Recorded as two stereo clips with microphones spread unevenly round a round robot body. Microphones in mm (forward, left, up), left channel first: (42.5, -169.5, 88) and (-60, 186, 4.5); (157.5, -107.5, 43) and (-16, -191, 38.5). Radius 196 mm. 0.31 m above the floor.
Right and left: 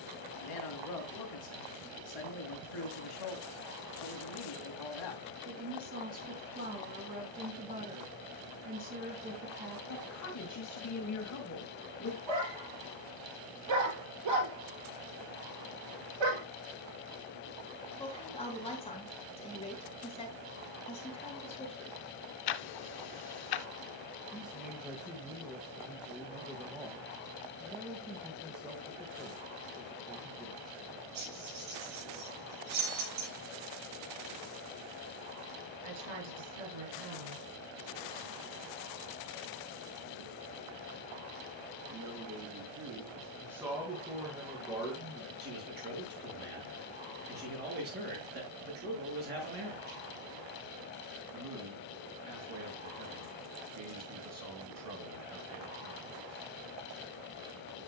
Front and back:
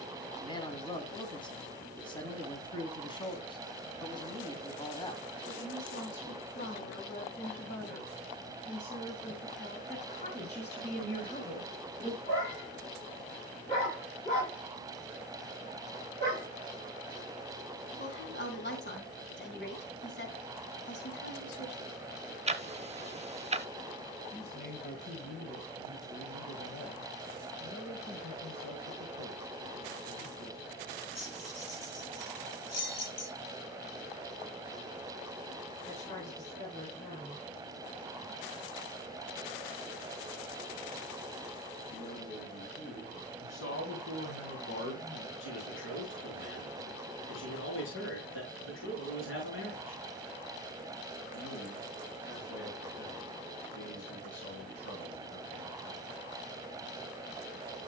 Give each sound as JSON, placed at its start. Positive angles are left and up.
{"t": 0.4, "sound": "a man speaking", "azimuth_deg": -40, "distance_m": 2.5}
{"t": 5.5, "sound": "a woman speaking", "azimuth_deg": 45, "distance_m": 3.0}
{"t": 9.9, "sound": "a woman speaking", "azimuth_deg": -25, "distance_m": 5.0}
{"t": 12.3, "sound": "a dog barking", "azimuth_deg": 100, "distance_m": 3.0}
{"t": 18.0, "sound": "a woman speaking", "azimuth_deg": 5, "distance_m": 3.5}
{"t": 22.5, "sound": "ticking", "azimuth_deg": -100, "distance_m": 0.8}
{"t": 24.3, "sound": "a man speaking", "azimuth_deg": 30, "distance_m": 1.6}
{"t": 31.1, "sound": "keys jangling", "azimuth_deg": 60, "distance_m": 7.5}
{"t": 35.8, "sound": "a woman speaking", "azimuth_deg": 110, "distance_m": 6.0}
{"t": 41.9, "sound": "a man speaking", "azimuth_deg": 75, "distance_m": 2.0}
{"t": 43.4, "sound": "a man speaking", "azimuth_deg": 25, "distance_m": 3.5}
{"t": 45.4, "sound": "a man speaking", "azimuth_deg": 45, "distance_m": 6.0}
{"t": 51.3, "sound": "a man speaking", "azimuth_deg": 65, "distance_m": 4.0}